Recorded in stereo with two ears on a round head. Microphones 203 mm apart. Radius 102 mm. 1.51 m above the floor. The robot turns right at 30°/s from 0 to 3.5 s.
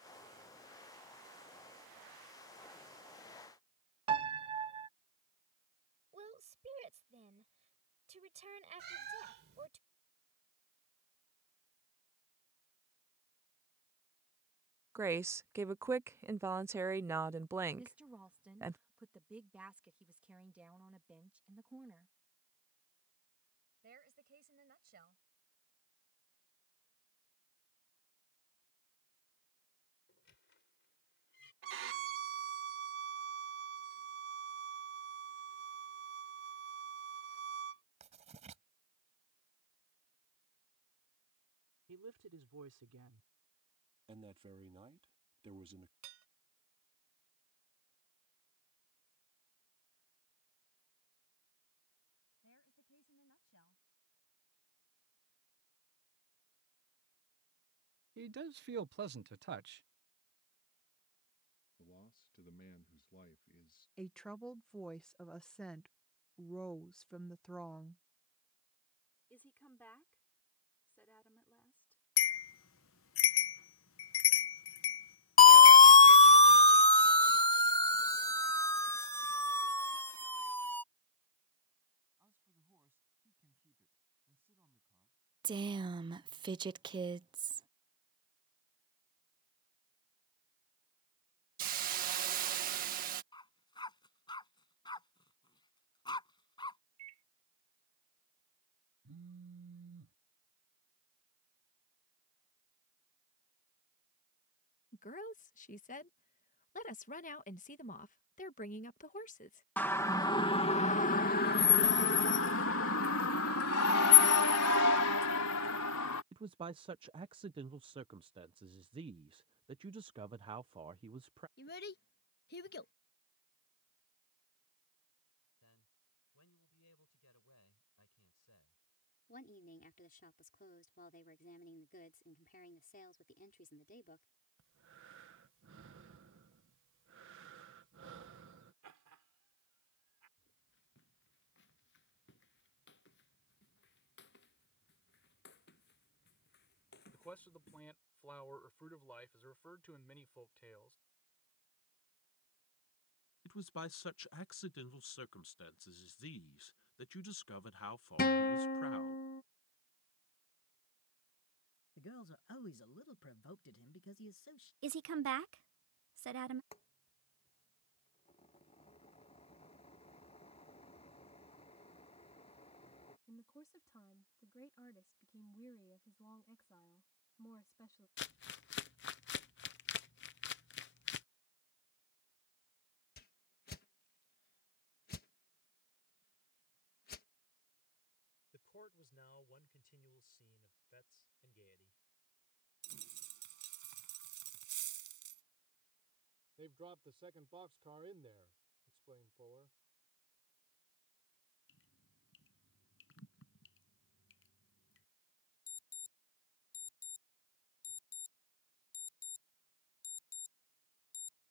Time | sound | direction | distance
4.1 | a piano | 25° right (ahead or behind) | ?
6.1 | a woman speaking | 30° right (ahead or behind) | ?
8.8 | a cat meowing | 45° right (ahead or behind) | ?
14.9 | a woman speaking | 10° right (ahead or behind) | ?
17.8 | a woman speaking | 5° right (ahead or behind) | ?
23.8 | a woman speaking | 40° right (ahead or behind) | ?
30.1 | a squeak | 55° left (ahead or behind) | ?
31.6 | a violin | 60° right (ahead or behind) | ?
38.0 | writing | 30° right (ahead or behind) | ?
41.9 | a man speaking | 80° right | ?
44.1 | a man speaking | 25° right (ahead or behind) | ?
46.0 | dishes clattering | 70° right (ahead or behind) | ?
52.4 | a woman speaking | 65° left (ahead or behind) | ?
58.2 | a man speaking | 50° right (ahead or behind) | ?
61.8 | a man speaking | 40° left (ahead or behind) | ?
64.0 | a woman speaking | 5° left (ahead or behind) | ?
69.3 | a woman speaking | 10° left (ahead or behind) | ?
72.2 | a bell | 65° left (ahead or behind) | ?
75.4 | a siren | 40° left (ahead or behind) | ?
82.2 | a man speaking | 10° right (ahead or behind) | ?
85.4 | a woman speaking | 20° right (ahead or behind) | ?
91.6 | a hiss | 40° right (ahead or behind) | ?
93.3 | a dog barking | 20° left (ahead or behind) | ?
97.0 | a microwave | 30° right (ahead or behind) | ?
99.0 | a phone buzzing | 60° right (ahead or behind) | ?
104.9 | a woman speaking | 35° left (ahead or behind) | ?
109.8 | a siren | 5° left (ahead or behind) | ?
116.3 | a man speaking | 25° right (ahead or behind) | ?
121.6 | a child speaking | 45° left (ahead or behind) | ?
125.6 | a man speaking | 75° left (ahead or behind) | ?
129.3 | a woman speaking | 40° left (ahead or behind) | ?
134.6 | breathing | 55° right (ahead or behind) | ?
138.8 | laughter | 85° right | ?
140.4 | footsteps | 50° left (ahead or behind) | ?
147.1 | a man speaking | 5° left (ahead or behind) | ?
153.4 | a man speaking | 65° left (ahead or behind) | ?
158.2 | a guitar | 40° left (ahead or behind) | ?
162.0 | a man speaking | 65° left (ahead or behind) | ?
164.8 | a woman speaking | 60° right (ahead or behind) | ?
166.7 | boiling | 30° left (ahead or behind) | ?
173.3 | a woman speaking | 15° left (ahead or behind) | ?
178.2 | crumpling | 50° left (ahead or behind) | ?
183.2 | a whoosh | 45° left (ahead or behind) | ?
188.5 | a man speaking | 40° left (ahead or behind) | ?
192.8 | a dropped coin | 50° right (ahead or behind) | ?
196.6 | a man speaking | 25° right (ahead or behind) | ?
201.7 | dripping | 60° left (ahead or behind) | ?
205.7 | an alarm | 40° left (ahead or behind) | ?